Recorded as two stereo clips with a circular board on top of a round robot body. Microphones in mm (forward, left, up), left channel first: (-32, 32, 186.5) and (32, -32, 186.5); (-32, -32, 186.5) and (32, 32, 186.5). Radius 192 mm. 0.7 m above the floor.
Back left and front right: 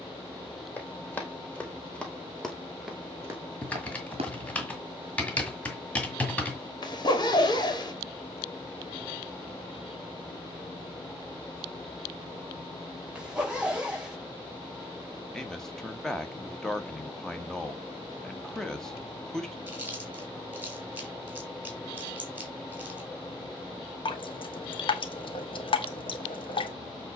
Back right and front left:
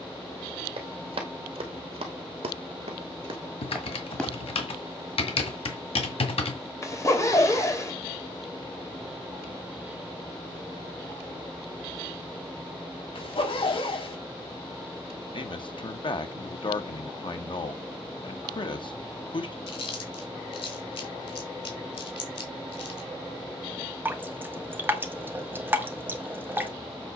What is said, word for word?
Amos turned back into the darkening pine knoll, and Chris pushed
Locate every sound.
0.8 s running footsteps: 65° left, 2 m; by 4.3 s 60° right, 0.9 m
3.6 s typing on a keyboard: 150° right, 1.8 m
6.8 s a zipper: 170° left, 3 m
13.2 s a zipper: 125° right, 5 m
15.3 s a man speaking: 140° right, 1.5 m
19.7 s chewing: 115° right, 3 m
24.1 s dripping: 115° left, 1.4 m